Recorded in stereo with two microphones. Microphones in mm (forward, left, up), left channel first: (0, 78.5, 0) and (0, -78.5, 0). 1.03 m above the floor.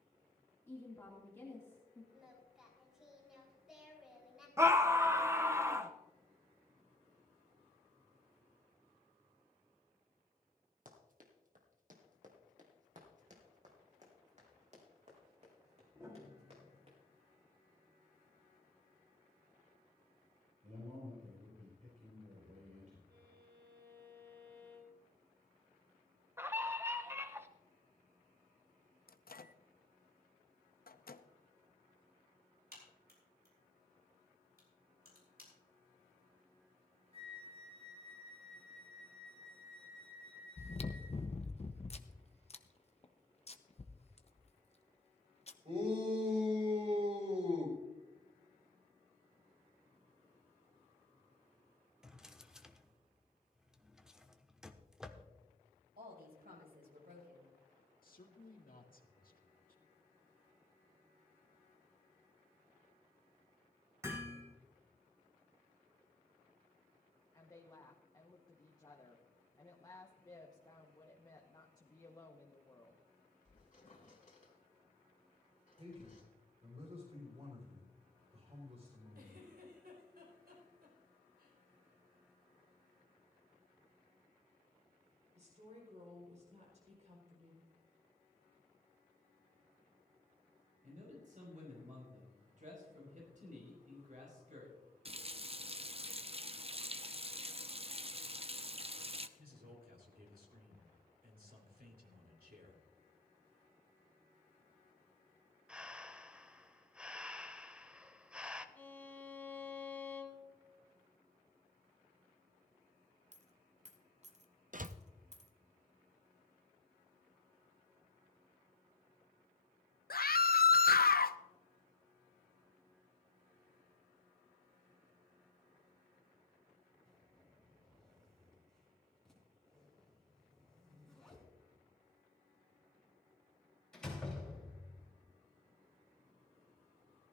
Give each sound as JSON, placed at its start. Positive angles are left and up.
{"t": 0.7, "sound": "a woman speaking", "side_deg": 15, "distance_m": 2.5}
{"t": 2.1, "sound": "singing", "side_deg": -5, "distance_m": 4.0}
{"t": 4.6, "sound": "a scream", "side_deg": -15, "distance_m": 0.6}
{"t": 10.8, "sound": "running footsteps", "side_deg": -60, "distance_m": 2.0}
{"t": 15.9, "sound": "a piano", "side_deg": -20, "distance_m": 3.5}
{"t": 20.6, "sound": "a man speaking", "side_deg": -55, "distance_m": 5.0}
{"t": 23.1, "sound": "a violin", "side_deg": -85, "distance_m": 2.0}
{"t": 26.4, "sound": "a scream", "side_deg": -15, "distance_m": 0.6}
{"t": 29.1, "sound": "a microwave", "side_deg": 70, "distance_m": 0.6}
{"t": 32.7, "sound": "a crack", "side_deg": -75, "distance_m": 5.5}
{"t": 37.1, "sound": "a flute", "side_deg": -40, "distance_m": 1.9}
{"t": 40.6, "sound": "chewing", "side_deg": 40, "distance_m": 0.8}
{"t": 45.6, "sound": "a shout", "side_deg": -45, "distance_m": 5.0}
{"t": 52.0, "sound": "a drawer", "side_deg": -5, "distance_m": 1.0}
{"t": 56.0, "sound": "a woman speaking", "side_deg": -80, "distance_m": 6.5}
{"t": 58.0, "sound": "a man speaking", "side_deg": 65, "distance_m": 2.0}
{"t": 64.0, "sound": "hammering", "side_deg": -20, "distance_m": 5.0}
{"t": 67.3, "sound": "a woman speaking", "side_deg": 25, "distance_m": 1.2}
{"t": 73.5, "sound": "a squeak", "side_deg": 55, "distance_m": 4.0}
{"t": 75.8, "sound": "a man speaking", "side_deg": -40, "distance_m": 4.5}
{"t": 79.2, "sound": "a giggle", "side_deg": -80, "distance_m": 5.0}
{"t": 85.3, "sound": "a woman speaking", "side_deg": -50, "distance_m": 4.5}
{"t": 90.8, "sound": "a man speaking", "side_deg": -55, "distance_m": 5.5}
{"t": 95.0, "sound": "a running tap", "side_deg": -40, "distance_m": 0.6}
{"t": 99.4, "sound": "a man speaking", "side_deg": -75, "distance_m": 3.5}
{"t": 105.7, "sound": "breathing", "side_deg": -5, "distance_m": 0.8}
{"t": 108.8, "sound": "a violin", "side_deg": 10, "distance_m": 1.8}
{"t": 113.3, "sound": "a dropped coin", "side_deg": -45, "distance_m": 1.2}
{"t": 114.7, "sound": "a door slam", "side_deg": -60, "distance_m": 0.6}
{"t": 120.1, "sound": "a scream", "side_deg": 75, "distance_m": 0.6}
{"t": 127.0, "sound": "a zipper", "side_deg": 5, "distance_m": 4.0}
{"t": 133.9, "sound": "a door slam", "side_deg": 5, "distance_m": 3.5}